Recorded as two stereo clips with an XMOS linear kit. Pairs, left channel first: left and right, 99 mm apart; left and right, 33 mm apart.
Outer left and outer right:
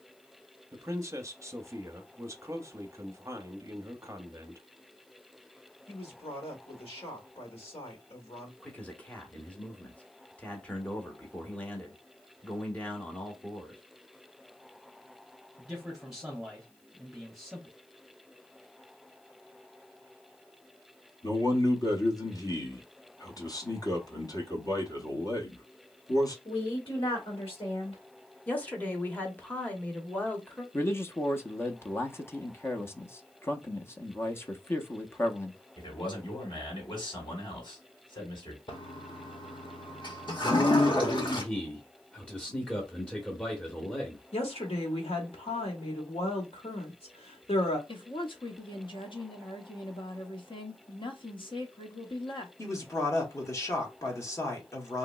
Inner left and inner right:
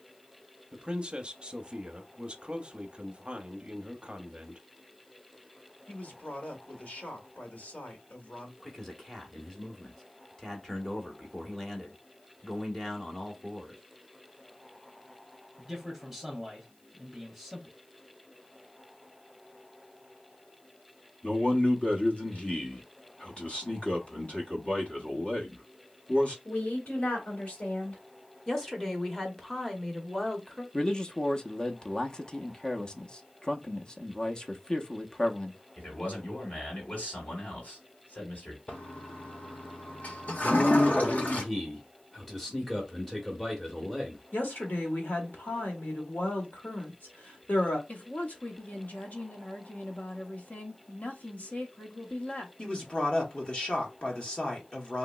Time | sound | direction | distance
0.7 | a man speaking | 30° right (ahead or behind) | 0.8 m
5.9 | a man speaking | 60° left (ahead or behind) | 1.5 m
8.6 | a man speaking | 10° left (ahead or behind) | 1.1 m
15.6 | a man speaking | 5° right (ahead or behind) | 1.1 m
21.2 | a man speaking | 35° left (ahead or behind) | 1.1 m
26.4 | a woman speaking | 55° left (ahead or behind) | 1.6 m
28.5 | a woman speaking | 15° left (ahead or behind) | 1.2 m
30.7 | a man speaking | 25° left (ahead or behind) | 0.6 m
35.8 | a man speaking | 50° left (ahead or behind) | 2.5 m
38.7 | a toilet flushing | 50° left (ahead or behind) | 1.0 m
40.4 | a man speaking | 10° left (ahead or behind) | 1.1 m
44.3 | a woman speaking | 70° left (ahead or behind) | 1.6 m
47.9 | a woman speaking | 50° left (ahead or behind) | 1.0 m
52.6 | a man speaking | 30° left (ahead or behind) | 1.4 m